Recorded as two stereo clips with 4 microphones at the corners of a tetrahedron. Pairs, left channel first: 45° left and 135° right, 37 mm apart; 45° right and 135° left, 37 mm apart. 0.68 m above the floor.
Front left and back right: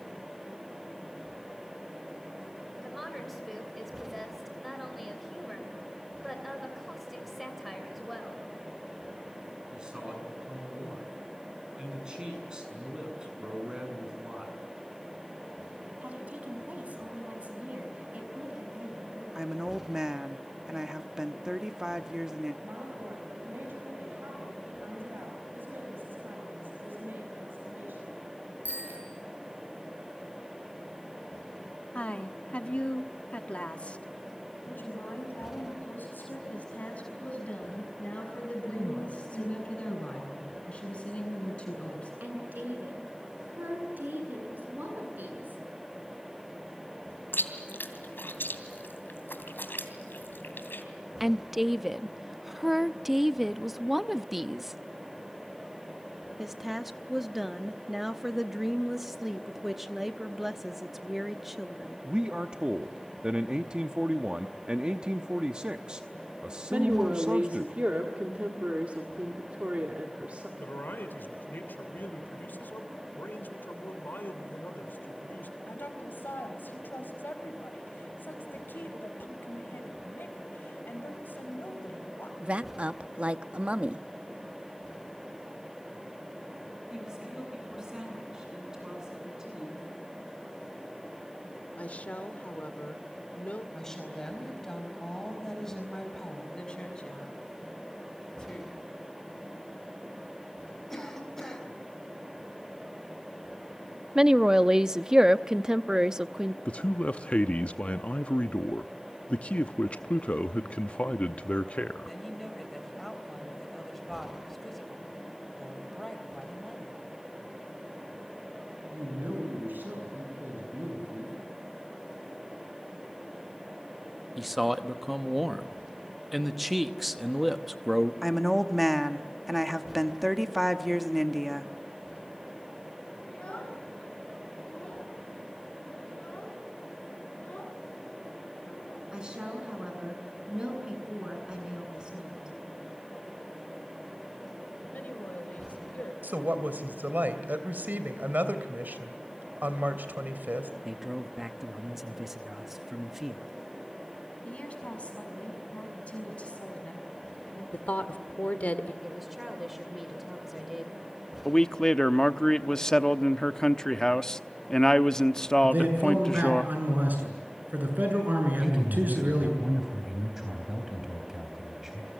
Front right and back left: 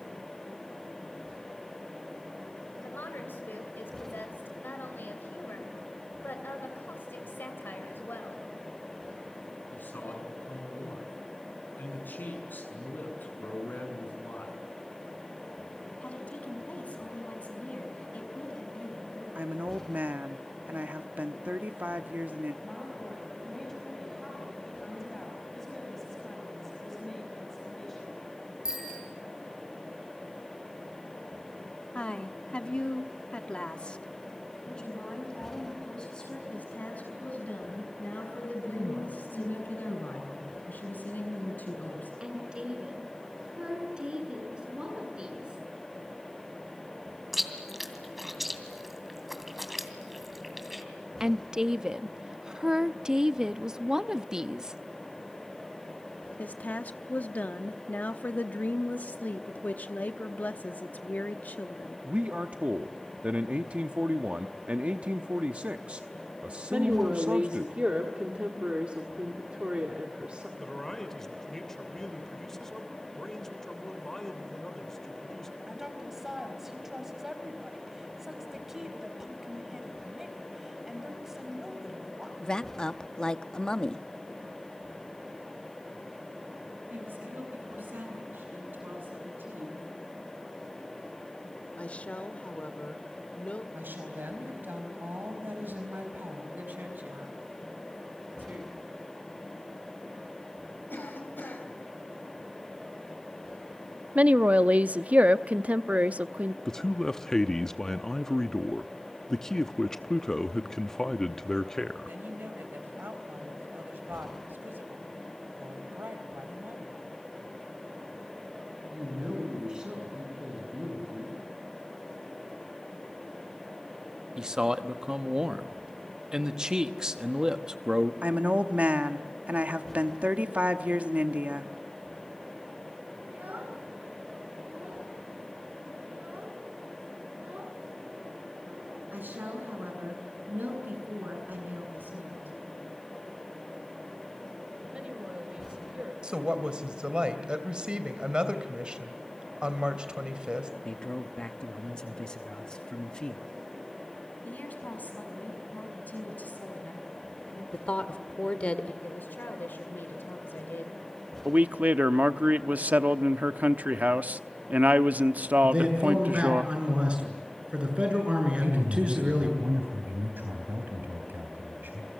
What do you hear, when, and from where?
2.8 s a woman speaking: 45° right, 2.5 m
9.7 s a man speaking: 70° right, 6.5 m
16.0 s a woman speaking: 90° right, 5 m
19.4 s a woman speaking: 155° left, 0.8 m
22.6 s a woman speaking: 125° right, 5 m
28.6 s a bicycle bell: 150° right, 9 m
31.9 s a woman speaking: 5° left, 1.4 m
34.6 s a woman speaking: 10° left, 5.5 m
36.5 s a woman speaking: 5° right, 5 m
38.7 s a woman speaking: 10° right, 9 m
42.2 s a woman speaking: 160° right, 8 m
47.3 s chewing: 50° left, 2.5 m
51.2 s a woman speaking: 145° left, 0.5 m
56.4 s a woman speaking: 50° right, 0.8 m
62.0 s a man speaking: 170° left, 0.9 m
66.7 s a woman speaking: 175° right, 2 m
70.6 s a man speaking: 35° left, 3 m
75.7 s a woman speaking: 55° left, 4.5 m
82.4 s a woman speaking: 100° right, 0.7 m
86.9 s a woman speaking: 155° left, 8.5 m
91.8 s a woman speaking: straight ahead, 1.9 m
93.8 s a woman speaking: 120° left, 4.5 m
96.5 s a woman speaking: 110° left, 6 m
100.9 s a cough: 35° right, 3.5 m
104.2 s a woman speaking: 155° left, 0.7 m
106.7 s a man speaking: 25° left, 0.6 m
112.1 s a woman speaking: 130° left, 3 m
118.9 s a man speaking: 155° right, 8.5 m
124.4 s a man speaking: 135° left, 1.1 m
128.2 s a woman speaking: 135° left, 1.4 m
133.3 s a child speaking: 105° left, 3.5 m
139.1 s a woman speaking: 160° left, 7.5 m
144.9 s a woman speaking: 80° left, 3 m
146.2 s a woman speaking: 165° right, 2.5 m
150.8 s a man speaking: 65° right, 0.9 m
154.4 s a woman speaking: 5° right, 6 m
157.7 s a woman speaking: 5° left, 2.0 m
159.0 s a woman speaking: 50° right, 2 m
161.4 s a man speaking: 110° left, 0.8 m
165.6 s a man speaking: 165° right, 7 m
168.6 s a man speaking: 145° left, 3.5 m